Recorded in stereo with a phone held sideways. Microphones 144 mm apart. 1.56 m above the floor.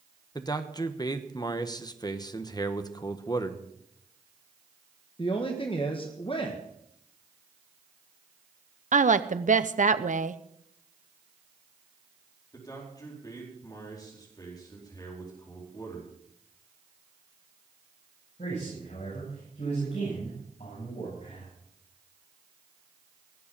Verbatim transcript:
The doctor bathed Marius's face and hair with cold water. The only thing is, when? I like them best that way. The doctor bathed Marius's face and hair with cold water. Very soon, however, he was again on the warpath.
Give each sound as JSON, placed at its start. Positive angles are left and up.
{"t": 0.3, "sound": "a man speaking", "side_deg": 30, "distance_m": 1.2}
{"t": 5.2, "sound": "a woman speaking", "side_deg": 40, "distance_m": 1.5}
{"t": 8.9, "sound": "a woman speaking", "side_deg": -65, "distance_m": 0.8}
{"t": 12.5, "sound": "a man speaking", "side_deg": 25, "distance_m": 4.5}
{"t": 18.4, "sound": "a man speaking", "side_deg": 60, "distance_m": 8.0}